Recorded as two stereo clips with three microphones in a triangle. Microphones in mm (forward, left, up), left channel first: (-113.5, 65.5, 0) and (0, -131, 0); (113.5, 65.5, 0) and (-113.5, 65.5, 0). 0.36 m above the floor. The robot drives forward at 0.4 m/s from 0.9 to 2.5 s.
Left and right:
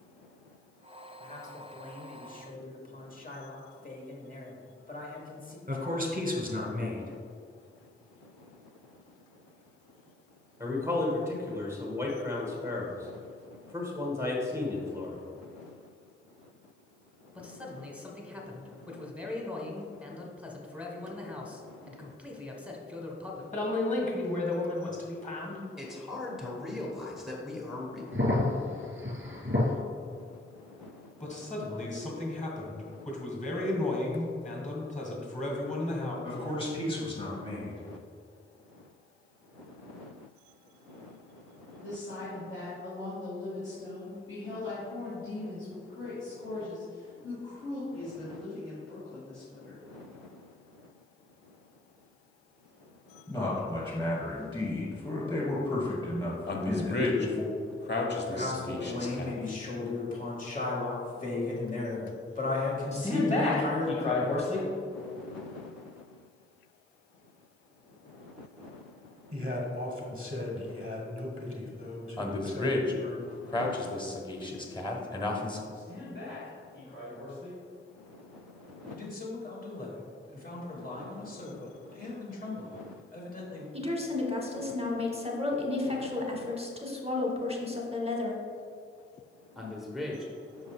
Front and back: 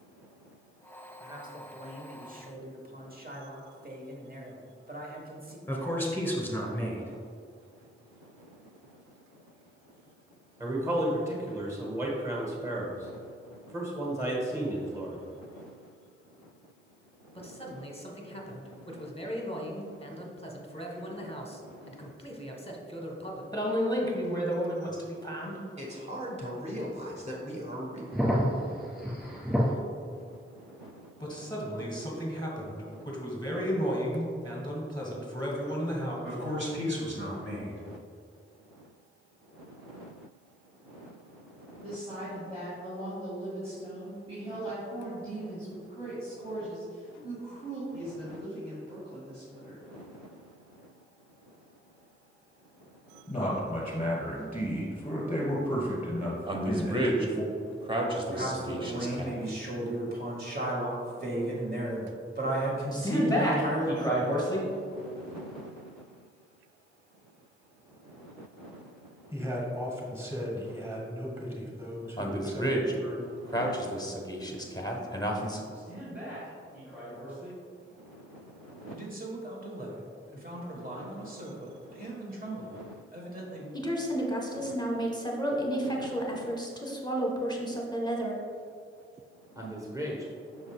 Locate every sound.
1.2 s a man speaking: 120° left, 0.9 m; by 5.6 s 155° left, 1.2 m
5.7 s a man speaking: 75° right, 1.1 m
10.6 s a man speaking: 125° right, 1.4 m
17.4 s a man speaking: 15° left, 0.9 m
23.5 s a woman speaking: 70° left, 1.8 m
25.8 s a man speaking: 150° right, 1.3 m
28.1 s a crack: 95° right, 1.9 m
31.2 s a man speaking: 70° left, 1.8 m
36.2 s a man speaking: 175° right, 2 m
41.8 s a woman speaking: 120° left, 2.5 m
47.9 s a woman speaking: 155° right, 1.8 m
53.3 s a man speaking: 60° left, 2 m
56.5 s a man speaking: 120° left, 1.2 m
58.3 s a man speaking: 160° left, 1.9 m
62.9 s a man speaking: 70° left, 1.6 m
69.3 s a man speaking: 105° right, 1.6 m
72.2 s a man speaking: 65° left, 1.0 m
75.7 s a man speaking: 100° left, 2 m
78.9 s a man speaking: 150° left, 1.6 m
83.7 s a woman speaking: 50° right, 0.9 m
89.5 s a man speaking: 145° right, 0.9 m